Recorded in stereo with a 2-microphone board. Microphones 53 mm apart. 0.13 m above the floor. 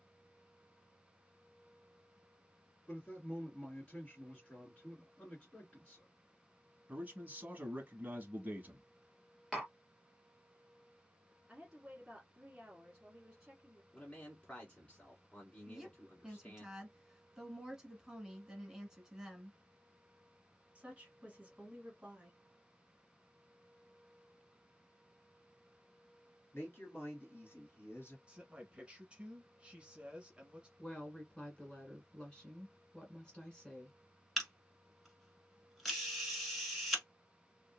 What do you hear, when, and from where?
2.9 s a man speaking: 25° left (ahead or behind), 2.0 m
6.9 s a man speaking: 30° right (ahead or behind), 1.2 m
9.5 s tapping: centre (ahead or behind), 1.7 m
11.5 s a woman speaking: 10° right (ahead or behind), 1.2 m
13.9 s a man speaking: 20° left (ahead or behind), 1.3 m
15.7 s a woman speaking: 10° right (ahead or behind), 1.2 m
20.8 s a woman speaking: 25° right (ahead or behind), 1.8 m
26.5 s a woman speaking: 45° left (ahead or behind), 1.8 m
28.3 s a man speaking: 20° right (ahead or behind), 1.1 m
30.8 s a woman speaking: 20° left (ahead or behind), 1.5 m
34.4 s a camera shutter: centre (ahead or behind), 1.1 m